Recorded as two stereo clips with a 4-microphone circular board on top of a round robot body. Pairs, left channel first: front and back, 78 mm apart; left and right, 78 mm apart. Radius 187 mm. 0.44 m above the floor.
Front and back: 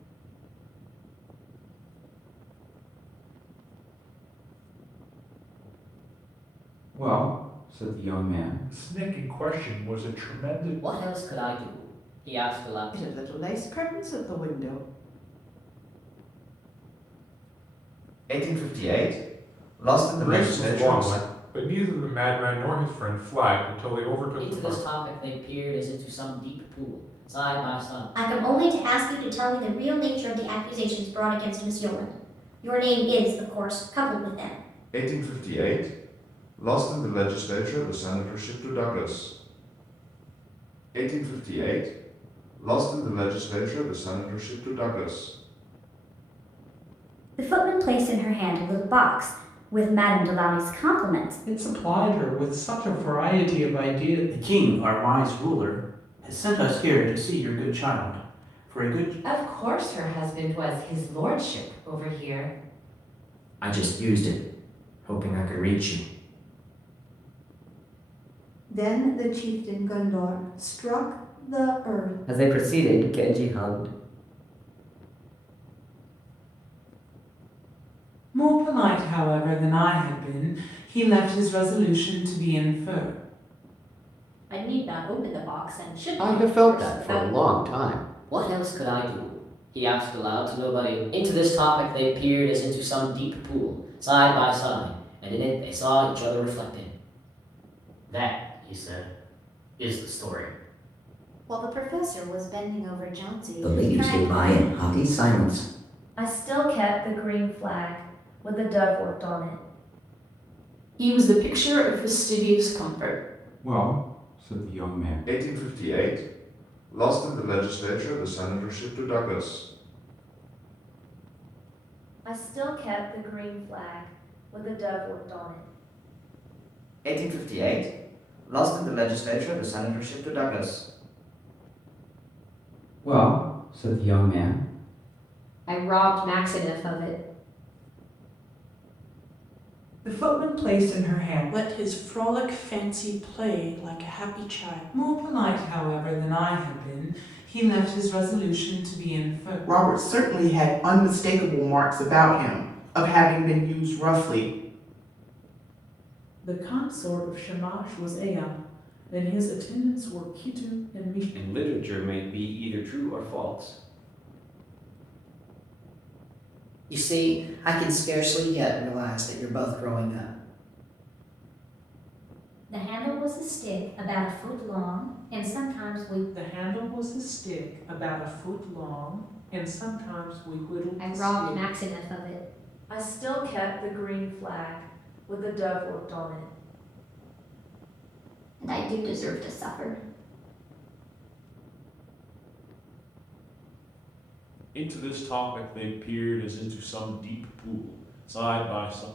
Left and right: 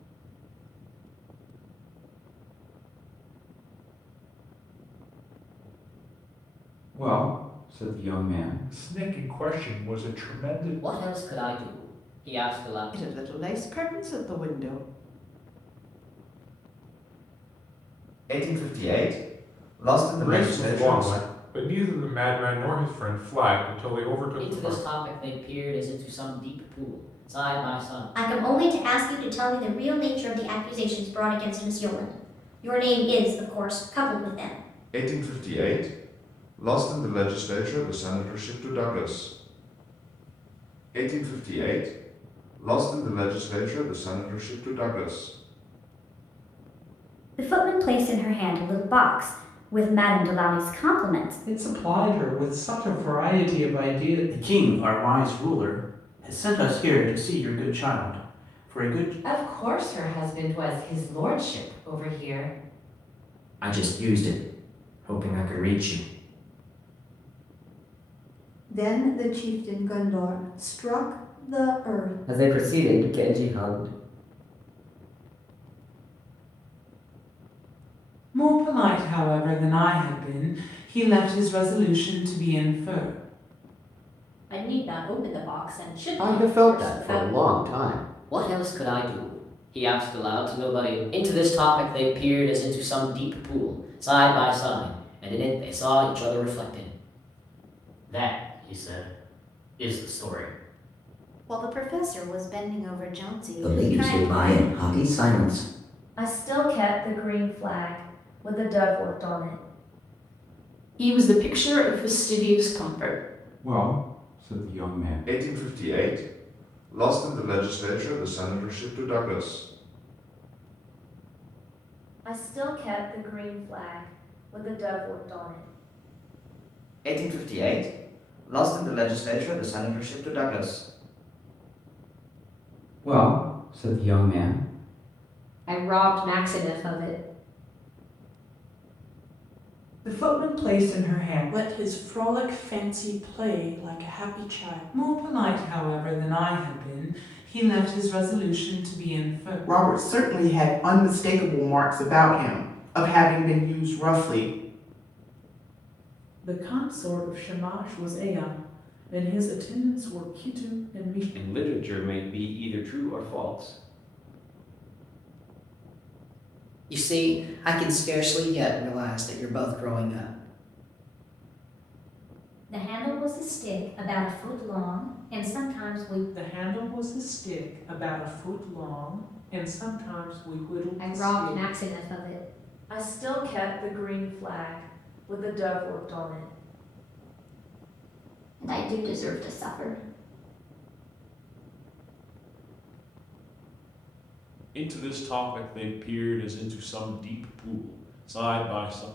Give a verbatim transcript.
Well, said the young man, this neck in question was a tremendous... What else could I do? He asked the lamp. It had little lace curtains at the window. eighteen fifty-eight? Lost in the race was lost, but neither the madman nor his friend flagged until they overtook Into the this topic they peered as into some deep pool, side by side. I come only to ask you to tell me the real nature of the accusations brought against Miss Yolland. Your name is, of course, coupled with them. eighteen fifty-eight? Lost in the legislature, the senatorship to Douglas. eighteen fifty-eight? Lost in the legislature, the senatorship to Douglas. The footman placed in her hand a little box with Madame du Launy's compliments. It supplied her with such a variety of ideas. The king, our wise ruler, has sent us here to see your good child. For a good... Of course her husband was his lordship over here. I just used it, hoping I could reach you. Then the chieftain Gondor struck the earth. As they proceeded, Genji hummed. More polite, however, than I had been, he left his resolution to be inferred. I need not open the box and should I have felt that for a long time. What else could I do? He asked aloud to nobody. Into this topic they peered as into some deep pool, side by side, and in it they saw each other reflected. That, he said, is the story. While the professor was bending over Jonesy, the ladies stood by in haughty silence. I still kept the green flag with the dove worked on it. He was the picture of fastidious comfort. Well, said the young man. eighteen fifty-eight? Lost in the legislature, the senatorship to Douglas. I still kept the green flag with the dove worked on it. eighteen fifty-eight? Lost in the legislature, the senatorship to Douglas. Well, said the young man. I robbed Maxineff of it. The footman placed in her hand. Let his frolic fancy play like a happy child. More polite, however, than I had been, he left his resolution to be inferred. Robert certainly had unmistakable marks about him of having been used roughly. The consort of Shamash was Aeon, and his attendants were Kitu and Mish. And literature may be either true or false. You see, I can scarcely yet realize that you're both growing up. The handle was a stick about a foot long, and sometimes we... The handle was a stick about a foot long, and sometimes we whittled the stick. I robbed Maxineff of it. I still kept the green flag with the dove worked on it. And I do deserve to suffer. Into this topic they peered as into some deep pool, side by side.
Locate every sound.
7.0 s a man speaking: straight behind, 1.4 m
8.7 s a man speaking: 155° right, 1.2 m
10.8 s a man speaking: 160° right, 1.3 m
12.9 s a woman speaking: 10° left, 0.8 m
18.3 s a man speaking: 60° left, 1.5 m
20.2 s a man speaking: 145° right, 1.3 m
24.4 s a man speaking: 15° left, 1.5 m
28.1 s a woman speaking: 175° left, 1.6 m
34.9 s a man speaking: 5° left, 0.8 m
40.9 s a man speaking: 145° left, 1.8 m
47.4 s a woman speaking: 145° left, 1.0 m
51.5 s a woman speaking: 70° right, 1.2 m
54.3 s a man speaking: 145° left, 1.4 m
59.2 s a woman speaking: 135° left, 1.9 m
63.6 s a man speaking: 45° right, 1.3 m
68.7 s a woman speaking: 40° left, 1.1 m
72.3 s a man speaking: 90° right, 1.0 m
78.3 s a woman speaking: 30° left, 1.3 m
84.5 s a woman speaking: 135° left, 1.5 m
86.2 s a man speaking: 100° right, 0.7 m
88.3 s a man speaking: 175° left, 0.9 m
91.1 s a man speaking: 175° right, 1.2 m
98.1 s a man speaking: 165° left, 1.6 m
101.5 s a woman speaking: 175° right, 1.0 m
103.6 s a man speaking: 40° left, 1.1 m
106.2 s a woman speaking: 60° left, 1.5 m
111.0 s a woman speaking: 160° left, 1.2 m
113.6 s a man speaking: 85° right, 1.4 m
115.3 s a man speaking: 20° right, 1.3 m
122.2 s a woman speaking: 165° right, 1.1 m
127.0 s a man speaking: 150° left, 1.1 m
133.0 s a man speaking: straight ahead, 1.5 m
135.7 s a woman speaking: 20° right, 1.3 m
140.1 s a woman speaking: 115° left, 1.6 m
141.5 s a woman speaking: 80° right, 0.8 m
144.9 s a woman speaking: 10° left, 2.0 m
149.7 s a woman speaking: 140° left, 2.0 m
156.4 s a woman speaking: 20° right, 1.2 m
161.3 s a man speaking: 145° left, 0.9 m
166.9 s a man speaking: 170° right, 1.0 m
172.7 s a woman speaking: 175° left, 1.6 m
176.3 s a woman speaking: 140° left, 1.9 m
181.0 s a woman speaking: 115° left, 0.8 m
182.9 s a woman speaking: 35° left, 1.5 m
188.6 s a woman speaking: 90° left, 1.4 m
194.8 s a man speaking: 5° right, 0.9 m